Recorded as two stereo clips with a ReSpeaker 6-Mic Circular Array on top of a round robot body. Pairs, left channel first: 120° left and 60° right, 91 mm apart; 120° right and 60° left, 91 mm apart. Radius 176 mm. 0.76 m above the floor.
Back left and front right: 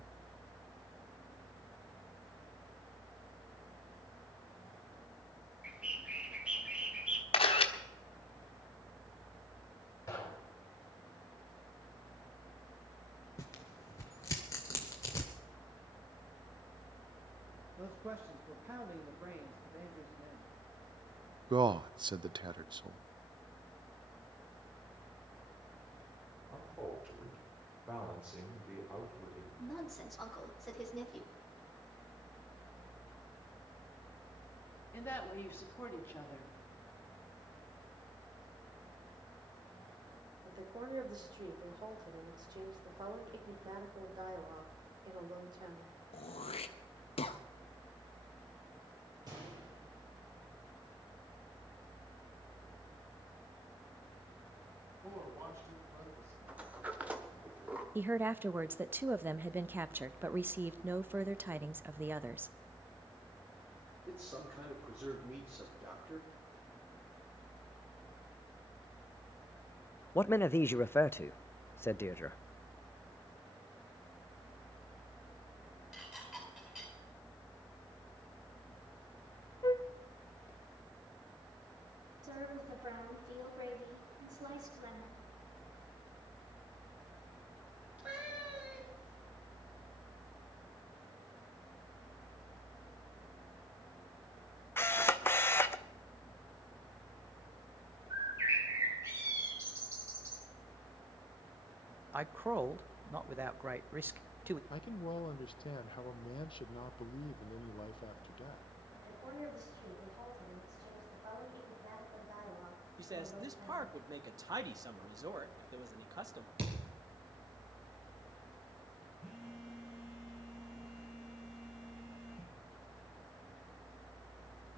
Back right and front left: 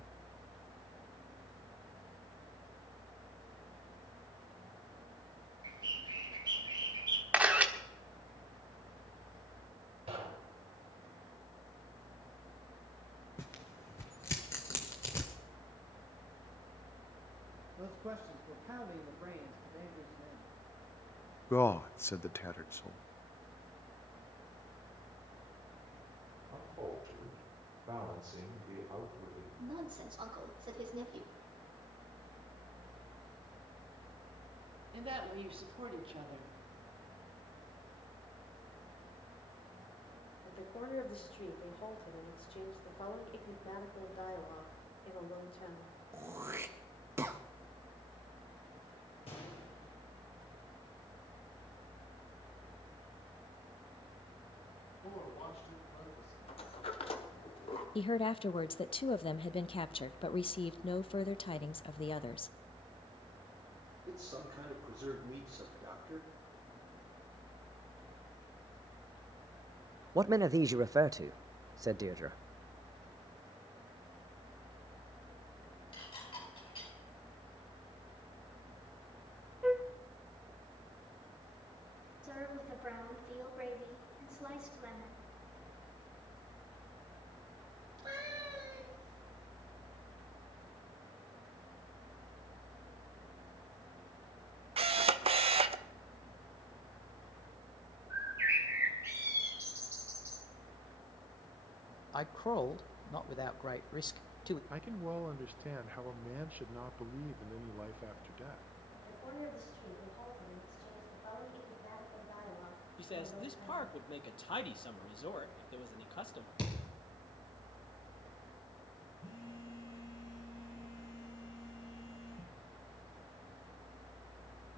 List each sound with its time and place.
5.6 s a bird: 20° left, 1.3 m
7.3 s a camera shutter: 135° left, 1.3 m
10.1 s knocking: 60° left, 4 m
13.4 s tearing paper: 175° left, 0.6 m
17.8 s a man speaking: straight ahead, 1.8 m
21.5 s a man speaking: 60° right, 0.6 m
26.5 s a man speaking: 15° left, 4 m
29.6 s a woman speaking: 30° left, 3 m
34.9 s a woman speaking: 55° left, 3 m
40.5 s a woman speaking: 100° right, 3 m
46.1 s throat clearing: 125° left, 1.0 m
49.3 s a gunshot: 105° right, 5 m
55.0 s a man speaking: 120° right, 5.5 m
56.5 s a sliding door: 135° right, 1.4 m
58.0 s a woman speaking: 125° right, 0.7 m
64.1 s a man speaking: 5° left, 3 m
70.2 s a man speaking: 70° left, 0.5 m
75.9 s dishes clattering: 145° right, 4.5 m
79.6 s a flute: 140° left, 0.7 m
82.2 s a woman speaking: 20° right, 9.5 m
88.0 s a cat meowing: 15° left, 5 m
94.8 s a camera shutter: 55° left, 0.6 m
98.1 s a bird: 5° right, 7.5 m
102.1 s a man speaking: 120° right, 0.8 m
104.7 s a man speaking: 130° left, 0.8 m
109.0 s a woman speaking: 100° right, 10 m
113.0 s a man speaking: 105° right, 1.2 m
116.6 s a thud: 80° right, 4 m
119.2 s a phone buzzing: 140° right, 9 m